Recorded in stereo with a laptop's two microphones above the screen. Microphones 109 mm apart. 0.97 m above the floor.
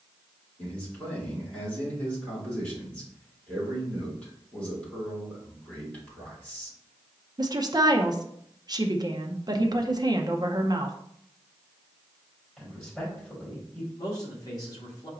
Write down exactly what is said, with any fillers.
In his playing, as in his compositions, every note was a pearl of great price. "Mister Styles," she began, but he put his hand over her mouth. And respectfully, he... Most of the faces were flushed.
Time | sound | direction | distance
0.6 | a man speaking | 10° left (ahead or behind) | 2 m
7.4 | a woman speaking | 40° right (ahead or behind) | 0.6 m
12.6 | a man speaking | 10° left (ahead or behind) | 3 m
14.0 | a man speaking | 35° left (ahead or behind) | 1.4 m